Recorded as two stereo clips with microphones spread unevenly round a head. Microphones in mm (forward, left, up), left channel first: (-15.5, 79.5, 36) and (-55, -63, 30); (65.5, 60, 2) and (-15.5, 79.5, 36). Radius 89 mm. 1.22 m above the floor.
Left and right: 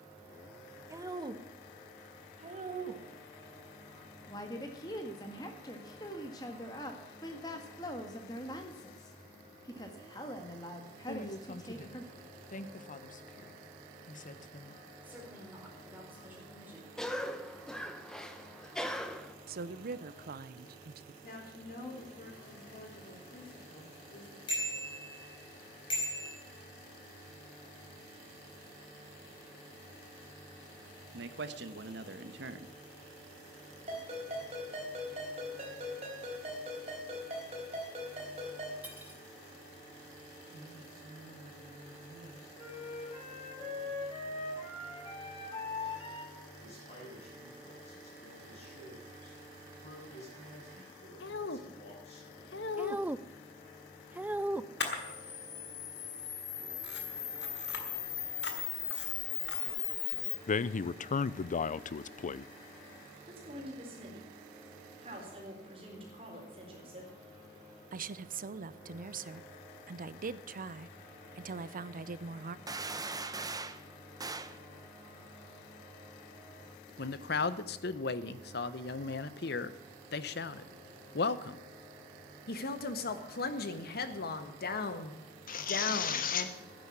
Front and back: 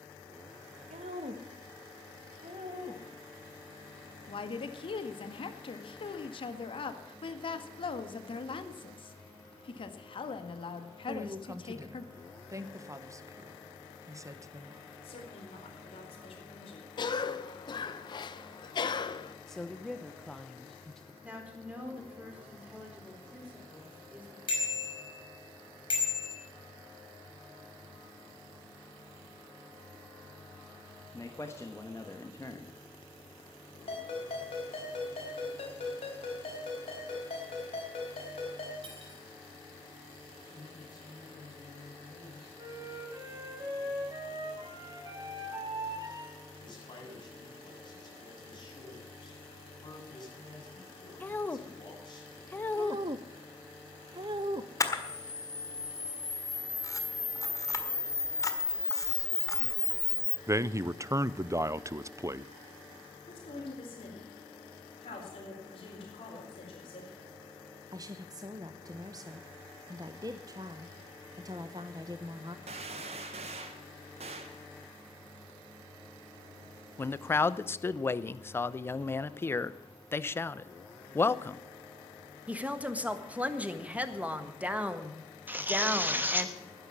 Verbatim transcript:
Help! Help! Why did Achilles and Hector kill each other up with vast blows of their lances? Because Helen allowed Paris to take to her... Thank the Father Superior, he said to them. Certainly not, without special permission. So the river climbed into the... Now to know the first intelligible principle is... And they questioned one another in turn. Then he returned the dial to its plate. Let's go into the smithy. Faust, I won't presume to call it, said Joseph. I should have so left to nurse her, and I did try, until I found I did more harm. When the crowd that stood waiting saw the young man appear, they shouted, "Welcome!" He felt himself plunging headlong down, down, and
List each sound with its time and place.
0.9 s a woman speaking: 175° right, 1.2 m; by 3.0 s 140° right, 1.9 m
4.3 s a woman speaking: 5° left, 1.5 m
11.1 s a woman speaking: 105° left, 1.2 m
15.0 s a woman speaking: 25° right, 4 m
17.0 s a cough: 10° right, 1.0 m
19.5 s a woman speaking: 90° right, 0.6 m
21.2 s a woman speaking: 95° left, 4.5 m
24.5 s a bicycle bell: 10° left, 5 m
31.1 s a man speaking: 90° right, 1.1 m
33.9 s a ringtone: 45° right, 4 m
38.8 s cutlery clinking: 175° left, 3 m
40.4 s a woman speaking: 25° left, 6.5 m
42.6 s a flute: 125° left, 5 m
46.6 s a man speaking: 20° left, 7.5 m
51.2 s a woman speaking: 60° left, 1.1 m
52.8 s a woman speaking: 170° right, 0.5 m
54.8 s a camera shutter: 45° left, 1.7 m
60.5 s a man speaking: 100° left, 0.5 m
63.3 s a woman speaking: 45° right, 4 m
67.9 s a woman speaking: 125° right, 0.7 m
72.7 s a gunshot: 170° right, 0.9 m
77.0 s a man speaking: 50° left, 0.7 m
82.5 s a woman speaking: 90° left, 1.5 m
85.5 s tearing paper: 100° left, 1.2 m